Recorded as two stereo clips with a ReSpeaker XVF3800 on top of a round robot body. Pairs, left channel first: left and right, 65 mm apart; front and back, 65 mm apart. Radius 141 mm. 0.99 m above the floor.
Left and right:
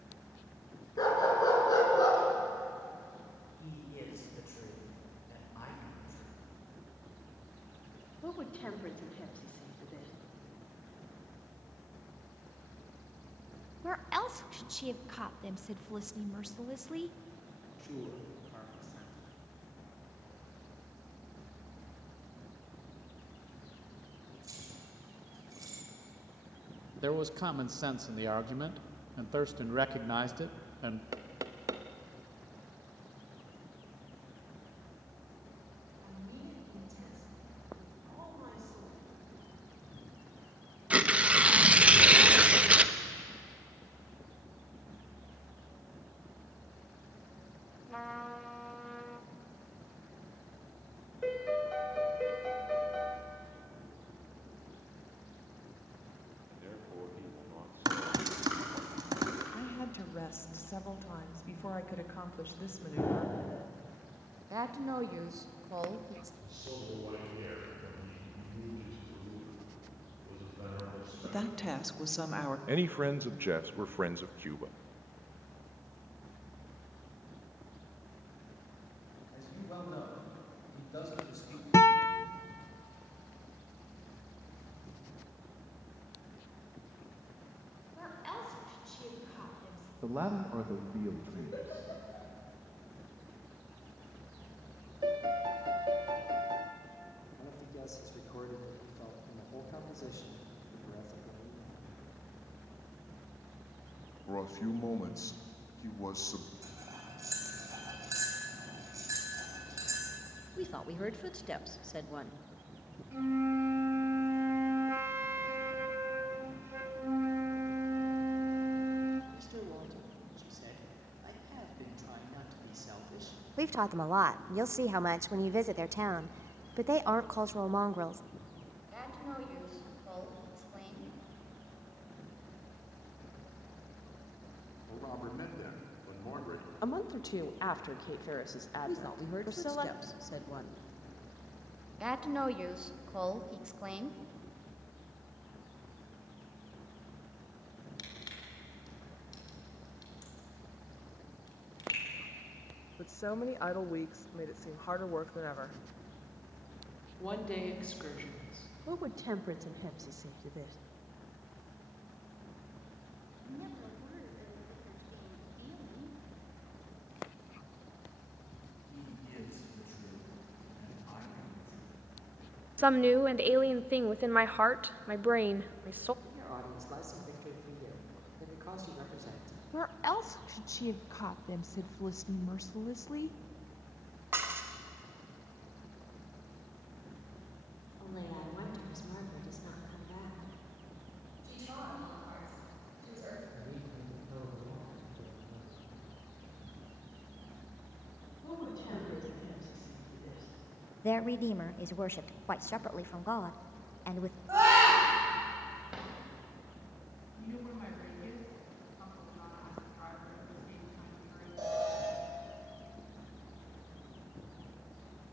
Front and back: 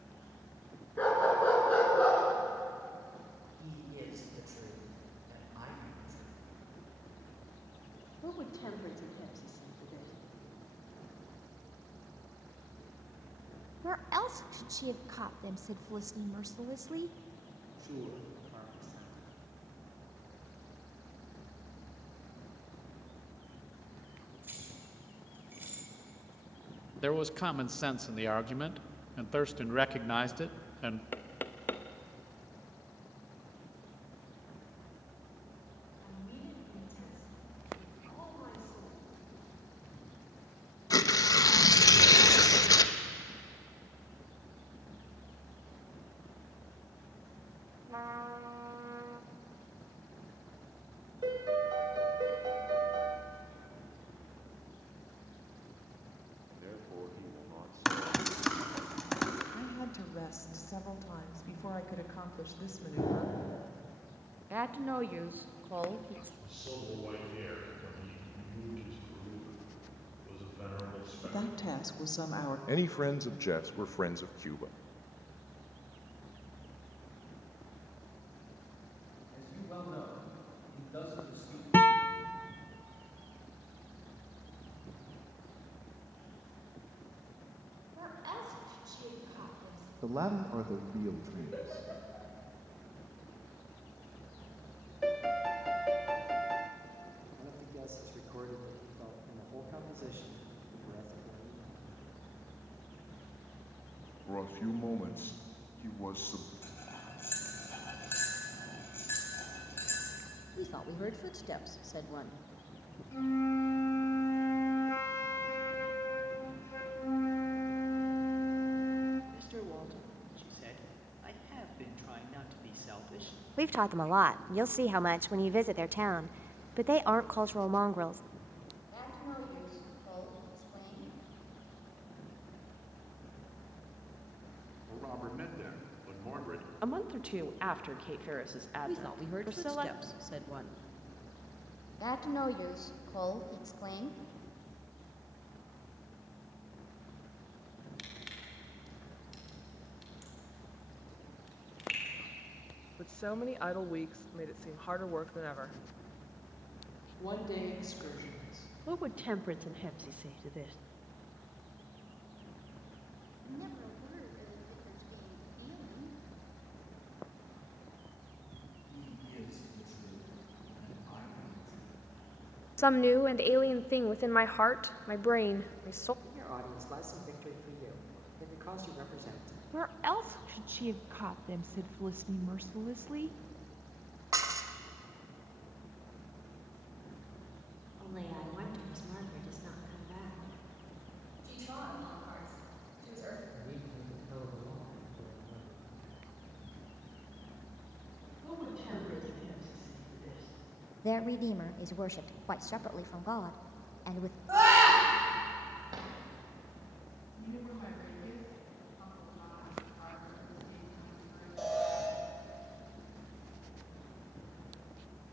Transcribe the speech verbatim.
He is the truth, and I am the truth. What would Temperance and Pepsi say to this? Where else could she have caught them, said Felicity mercilessly. Sure, Carmen assented. There was common sense in the argument, and Thurston recognized it, and I mean it intensely, with all my soul. Several times before I could accomplish this maneuver. Bad to no use, Cole. It's silver white hair when he removed it to remove it. Was a venerable spectre. That task was some hour. Any friends of Jeff's were friends of Cuba. As you well know, he doesn't dispute. Where else could she have caught them? The latter are the real things. One of the guests has recorded that he felt in the whole composition the breath of rain. For a few moments, he was sub. We thought we heard footsteps, said one. We've taught them a lot. You'll see how much when you visit their town. But they aren't cultural mongrels. Bad to no use. Cole, explain. Well, Robert met them when Margaret. A month or two after Kate Ferris's advent. We thought we heard Priscilla. Footsteps, said one. Bad to no use. Cole, he exclaimed. But so many idle weeks made it seem harder work than ever. One-day excursions. What would Temperance and Pepsi say to this? Never a word of the difference between feeling. He is the truth, and I am the truth. Some new and alien thing within my heart, my brain, my soul. In your audience lies some victory for you, for the cause you represent. Where else could she have caught them, said Felicity mercilessly. Only I wonder if Margaret does not come back. She tried, Lockhart. She was earthly. I need to make a pill of water to get her. What would Temperance and Pepsi say to this? Their Redeemer is worshipped quite separately from God, and with. You know where my ring is? Uncle John asked Barbara at the same time he heard.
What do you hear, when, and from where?
1.0 s a dog barking: 65° left, 6.5 m; by 2.2 s 75° left, 5.5 m
3.6 s a man speaking: 140° left, 4.5 m
8.2 s a woman speaking: 20° left, 3 m
13.8 s a woman speaking: 175° right, 1.0 m
17.8 s a man speaking: straight behind, 3 m
24.4 s keys jangling: 125° right, 3 m
27.0 s a man speaking: 85° right, 0.9 m
31.1 s knocking: 60° right, 1.0 m
36.0 s a woman speaking: 55° right, 5 m
40.9 s tearing paper: 20° right, 1.1 m
47.9 s a trumpet: 175° left, 1.2 m
51.2 s a piano: straight behind, 1.6 m
56.5 s a man speaking: 145° right, 2.5 m
57.9 s typing on a keyboard: 85° right, 1.1 m
59.5 s a woman speaking: 40° left, 2 m
63.0 s an explosion: 30° left, 1.5 m
64.5 s a woman speaking: 120° right, 1.4 m
66.4 s a man speaking: 105° right, 6 m
71.2 s a woman speaking: 5° left, 1.5 m
72.7 s a man speaking: 35° right, 0.9 m
79.3 s a man speaking: 60° left, 6.5 m
81.7 s a guitar: 55° left, 0.7 m
88.0 s a woman speaking: 175° left, 4 m
90.0 s a man speaking: 150° right, 1.4 m
91.4 s a giggle: 75° left, 6.5 m
95.0 s a piano: 90° right, 0.6 m
97.4 s a man speaking: 125° left, 3 m
104.3 s a man speaking: 55° left, 1.8 m
106.6 s cutlery clinking: 55° right, 4.5 m
110.6 s a woman speaking: 15° left, 1.5 m
113.1 s a flute: 40° right, 0.6 m
119.3 s a man speaking: 115° right, 3 m
123.6 s a woman speaking: 125° right, 0.6 m
128.9 s a woman speaking: 10° right, 5 m
134.9 s a man speaking: 110° left, 2.5 m
136.8 s a woman speaking: 105° left, 1.2 m
138.9 s a woman speaking: 100° left, 1.3 m
142.0 s a woman speaking: 15° right, 1.6 m
148.0 s crushing: 90° left, 4 m
153.0 s a woman speaking: 70° left, 0.7 m
157.2 s a woman speaking: 20° left, 2.5 m
158.9 s a woman speaking: 115° right, 1.1 m
163.4 s a woman speaking: 140° right, 2.5 m
168.9 s a man speaking: 35° left, 7.5 m
172.8 s a woman speaking: 35° right, 0.8 m
176.2 s a man speaking: 130° right, 3.5 m
179.7 s a woman speaking: 125° left, 0.5 m
184.3 s dishes clattering: 145° right, 1.3 m
188.0 s a woman speaking: 100° left, 4 m
191.4 s a woman speaking: 135° right, 7.5 m
193.5 s a man speaking: 120° right, 4 m
198.4 s a woman speaking: 100° left, 9.5 m
201.0 s a woman speaking: 35° left, 0.8 m
204.5 s a scream: 140° right, 8.5 m
205.9 s a drawer: 170° right, 4.5 m
207.4 s a woman speaking: 30° left, 8.5 m
211.6 s an alarm: 100° right, 9 m